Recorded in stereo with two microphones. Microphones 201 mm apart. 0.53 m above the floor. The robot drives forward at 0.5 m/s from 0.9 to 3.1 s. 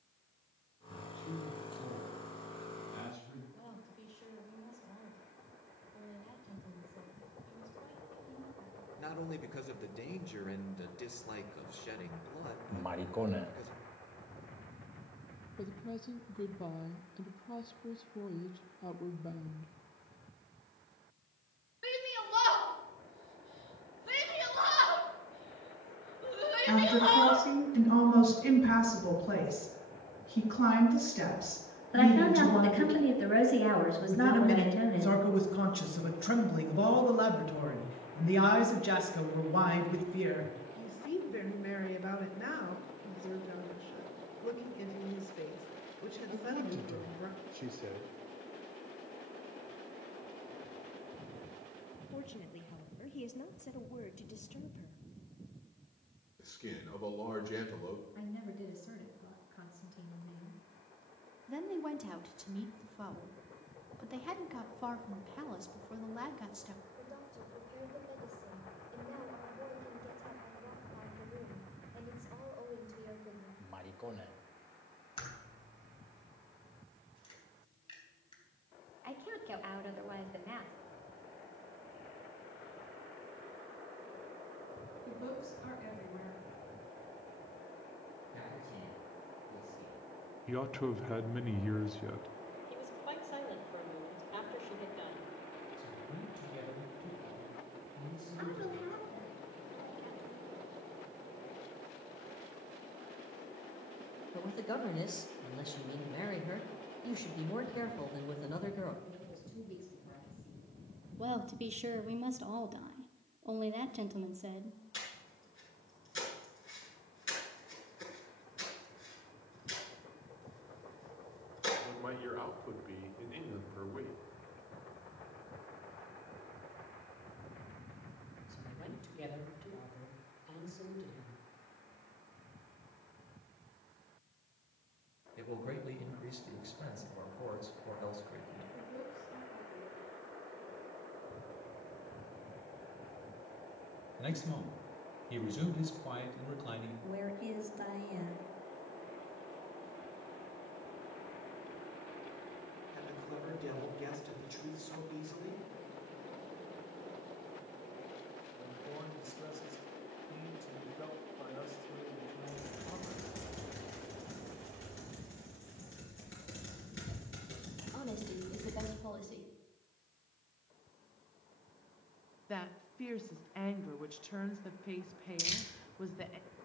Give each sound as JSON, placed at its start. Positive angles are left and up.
{"t": 0.9, "sound": "a man speaking", "side_deg": 65, "distance_m": 5.5}
{"t": 3.5, "sound": "a woman speaking", "side_deg": 30, "distance_m": 2.5}
{"t": 9.0, "sound": "a man speaking", "side_deg": 55, "distance_m": 1.1}
{"t": 12.7, "sound": "a man speaking", "side_deg": -10, "distance_m": 0.6}
{"t": 15.6, "sound": "a woman speaking", "side_deg": 20, "distance_m": 0.6}
{"t": 21.8, "sound": "a shout", "side_deg": 65, "distance_m": 2.0}
{"t": 26.7, "sound": "a woman speaking", "side_deg": 55, "distance_m": 5.5}
{"t": 31.9, "sound": "a woman speaking", "side_deg": 75, "distance_m": 3.0}
{"t": 34.1, "sound": "a man speaking", "side_deg": 75, "distance_m": 2.5}
{"t": 40.8, "sound": "a woman speaking", "side_deg": 65, "distance_m": 1.3}
{"t": 46.3, "sound": "a man speaking", "side_deg": -45, "distance_m": 1.1}
{"t": 52.1, "sound": "a woman speaking", "side_deg": 35, "distance_m": 0.7}
{"t": 56.4, "sound": "a man speaking", "side_deg": 15, "distance_m": 2.0}
{"t": 58.1, "sound": "a woman speaking", "side_deg": 70, "distance_m": 3.0}
{"t": 61.5, "sound": "a woman speaking", "side_deg": -5, "distance_m": 1.1}
{"t": 67.0, "sound": "a woman speaking", "side_deg": -10, "distance_m": 2.0}
{"t": 73.6, "sound": "a man speaking", "side_deg": -5, "distance_m": 1.1}
{"t": 75.2, "sound": "a crack", "side_deg": 30, "distance_m": 4.0}
{"t": 79.0, "sound": "a woman speaking", "side_deg": -10, "distance_m": 1.6}
{"t": 85.0, "sound": "a woman speaking", "side_deg": 60, "distance_m": 5.5}
{"t": 88.3, "sound": "a man speaking", "side_deg": 60, "distance_m": 5.5}
{"t": 90.5, "sound": "a man speaking", "side_deg": -5, "distance_m": 0.7}
{"t": 92.7, "sound": "a woman speaking", "side_deg": 30, "distance_m": 2.0}
{"t": 95.8, "sound": "a man speaking", "side_deg": 20, "distance_m": 3.0}
{"t": 98.4, "sound": "a woman speaking", "side_deg": 75, "distance_m": 3.0}
{"t": 104.3, "sound": "a man speaking", "side_deg": 20, "distance_m": 1.6}
{"t": 109.0, "sound": "a woman speaking", "side_deg": 40, "distance_m": 6.5}
{"t": 111.2, "sound": "a woman speaking", "side_deg": -35, "distance_m": 0.7}
{"t": 114.9, "sound": "breathing", "side_deg": 75, "distance_m": 5.0}
{"t": 121.8, "sound": "a man speaking", "side_deg": -10, "distance_m": 1.9}
{"t": 128.5, "sound": "a man speaking", "side_deg": 35, "distance_m": 3.0}
{"t": 135.4, "sound": "a man speaking", "side_deg": 55, "distance_m": 2.5}
{"t": 138.7, "sound": "a woman speaking", "side_deg": 55, "distance_m": 7.5}
{"t": 144.2, "sound": "a man speaking", "side_deg": 30, "distance_m": 2.5}
{"t": 147.0, "sound": "a woman speaking", "side_deg": -50, "distance_m": 1.2}
{"t": 152.9, "sound": "a man speaking", "side_deg": 65, "distance_m": 3.5}
{"t": 158.5, "sound": "a man speaking", "side_deg": 10, "distance_m": 2.5}
{"t": 162.5, "sound": "typing on a keyboard", "side_deg": 80, "distance_m": 5.0}
{"t": 167.9, "sound": "a woman speaking", "side_deg": 20, "distance_m": 2.5}
{"t": 172.5, "sound": "a woman speaking", "side_deg": 5, "distance_m": 0.7}
{"t": 175.4, "sound": "crumpling", "side_deg": 30, "distance_m": 1.3}